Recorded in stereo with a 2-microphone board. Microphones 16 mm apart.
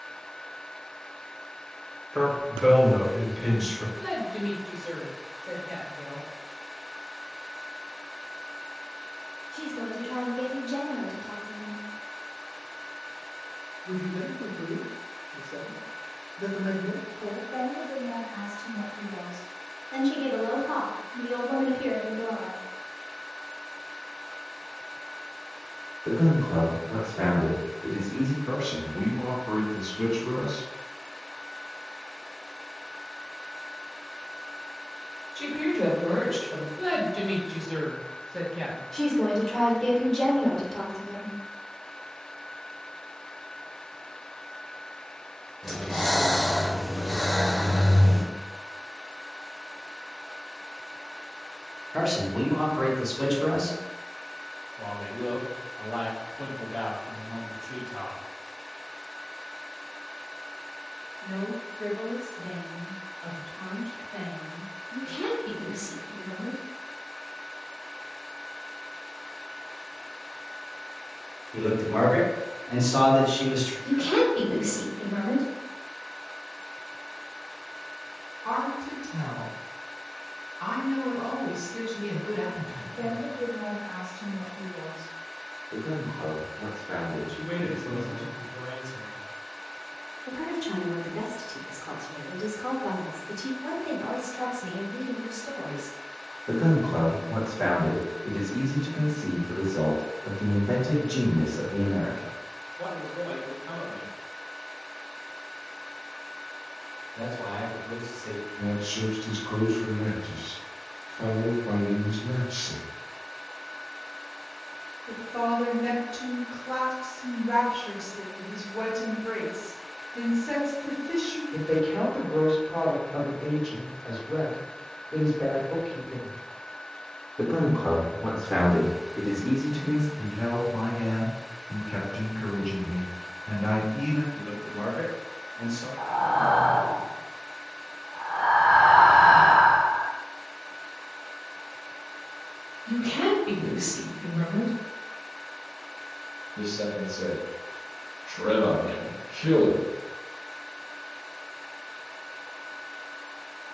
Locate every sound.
2.1 s a man speaking: 25° left (ahead or behind), 1.0 m
4.0 s a woman speaking: 10° left (ahead or behind), 1.2 m
9.5 s a woman speaking: 20° left (ahead or behind), 1.0 m
13.8 s a man speaking: 20° left (ahead or behind), 0.7 m
17.5 s a woman speaking: 25° left (ahead or behind), 1.4 m
19.9 s a woman speaking: 10° right (ahead or behind), 0.9 m
26.1 s a man speaking: 5° right (ahead or behind), 1.4 m
28.5 s a man speaking: 55° right (ahead or behind), 1.5 m
35.4 s a woman speaking: 40° right (ahead or behind), 1.5 m
36.8 s a woman speaking: 10° right (ahead or behind), 0.8 m
38.9 s a woman speaking: 25° left (ahead or behind), 0.9 m
45.6 s breathing: 5° left (ahead or behind), 1.9 m
51.9 s a man speaking: 15° right (ahead or behind), 1.1 m
54.8 s a man speaking: 30° right (ahead or behind), 1.3 m
61.2 s a woman speaking: 30° right (ahead or behind), 1.4 m
64.9 s a woman speaking: 15° right (ahead or behind), 1.1 m
71.5 s a man speaking: 15° left (ahead or behind), 1.0 m
73.8 s a woman speaking: centre (ahead or behind), 1.6 m
78.4 s a woman speaking: 30° right (ahead or behind), 1.8 m
83.0 s a woman speaking: 30° right (ahead or behind), 1.0 m
85.7 s a man speaking: 5° left (ahead or behind), 0.8 m
87.3 s a man speaking: 15° right (ahead or behind), 0.9 m
90.3 s a woman speaking: 25° left (ahead or behind), 0.8 m
93.6 s a woman speaking: 10° left (ahead or behind), 1.7 m
96.5 s a man speaking: 25° right (ahead or behind), 1.1 m
102.8 s a man speaking: 20° right (ahead or behind), 1.1 m
107.2 s a man speaking: 5° right (ahead or behind), 1.2 m
108.6 s a man speaking: 20° right (ahead or behind), 1.1 m
115.1 s a woman speaking: 10° right (ahead or behind), 1.3 m
121.5 s a woman speaking: 10° right (ahead or behind), 1.3 m
127.4 s a man speaking: 15° left (ahead or behind), 0.8 m
130.2 s a man speaking: 25° right (ahead or behind), 1.5 m
134.3 s a man speaking: 35° right (ahead or behind), 1.0 m
136.0 s breathing: 20° right (ahead or behind), 1.3 m
142.9 s a woman speaking: 10° right (ahead or behind), 2.0 m
146.6 s a man speaking: 45° right (ahead or behind), 1.8 m